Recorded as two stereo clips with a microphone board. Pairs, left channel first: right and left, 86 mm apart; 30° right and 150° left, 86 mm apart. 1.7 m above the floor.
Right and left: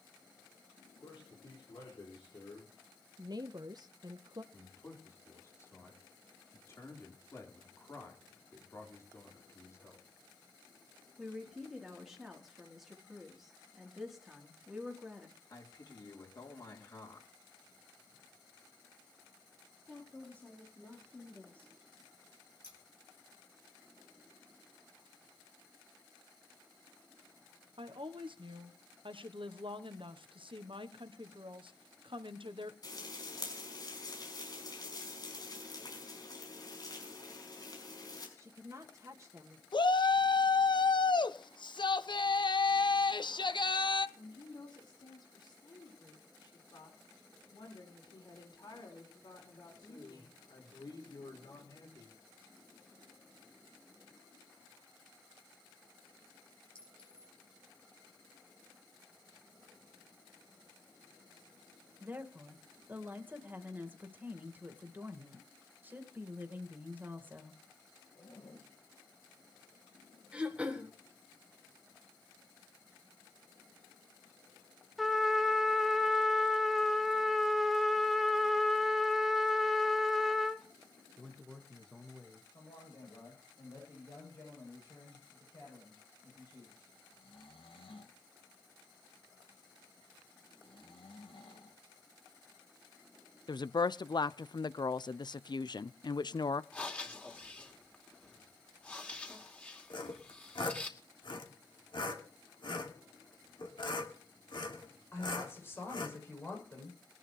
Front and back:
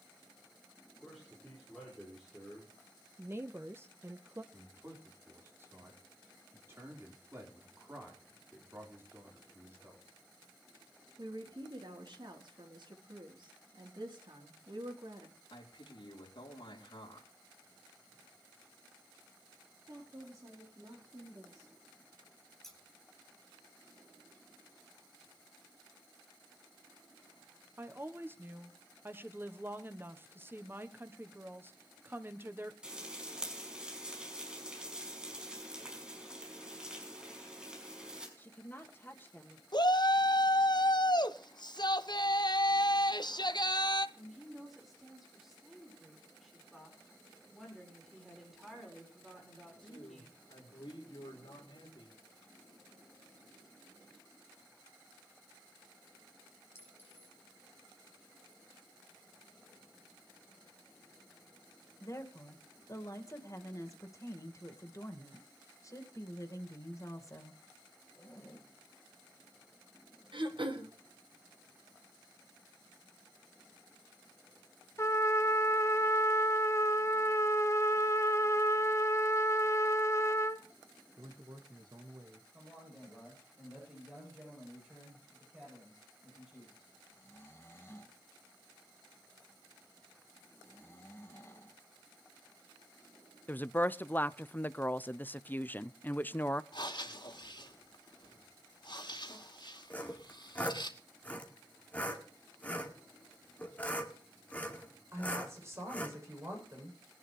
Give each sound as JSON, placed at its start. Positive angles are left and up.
{"t": 1.0, "sound": "a man speaking", "azimuth_deg": -120, "distance_m": 5.5}
{"t": 3.2, "sound": "a woman speaking", "azimuth_deg": 95, "distance_m": 0.9}
{"t": 4.5, "sound": "a man speaking", "azimuth_deg": -145, "distance_m": 4.5}
{"t": 11.2, "sound": "a woman speaking", "azimuth_deg": 175, "distance_m": 3.5}
{"t": 15.5, "sound": "a man speaking", "azimuth_deg": -50, "distance_m": 4.0}
{"t": 19.9, "sound": "a woman speaking", "azimuth_deg": -160, "distance_m": 4.5}
{"t": 22.6, "sound": "scissors", "azimuth_deg": -115, "distance_m": 4.0}
{"t": 27.8, "sound": "a woman speaking", "azimuth_deg": 85, "distance_m": 1.1}
{"t": 32.8, "sound": "frying", "azimuth_deg": -130, "distance_m": 5.5}
{"t": 38.4, "sound": "a woman speaking", "azimuth_deg": 40, "distance_m": 1.6}
{"t": 39.7, "sound": "a shout", "azimuth_deg": -65, "distance_m": 1.1}
{"t": 44.2, "sound": "a woman speaking", "azimuth_deg": -120, "distance_m": 5.0}
{"t": 49.8, "sound": "a man speaking", "azimuth_deg": -60, "distance_m": 5.0}
{"t": 56.8, "sound": "a clink", "azimuth_deg": -90, "distance_m": 8.5}
{"t": 62.0, "sound": "a woman speaking", "azimuth_deg": 25, "distance_m": 2.0}
{"t": 68.1, "sound": "a zipper", "azimuth_deg": -90, "distance_m": 4.0}
{"t": 70.3, "sound": "throat clearing", "azimuth_deg": 170, "distance_m": 1.6}
{"t": 75.0, "sound": "a trumpet", "azimuth_deg": 0, "distance_m": 0.9}
{"t": 81.2, "sound": "a man speaking", "azimuth_deg": -165, "distance_m": 1.9}
{"t": 82.5, "sound": "a man speaking", "azimuth_deg": -130, "distance_m": 9.0}
{"t": 87.1, "sound": "snoring", "azimuth_deg": -90, "distance_m": 2.0}
{"t": 93.5, "sound": "a woman speaking", "azimuth_deg": -95, "distance_m": 0.5}
{"t": 96.7, "sound": "breathing", "azimuth_deg": -15, "distance_m": 2.5}
{"t": 99.9, "sound": "sawing", "azimuth_deg": -100, "distance_m": 2.0}
{"t": 105.1, "sound": "a woman speaking", "azimuth_deg": -150, "distance_m": 8.0}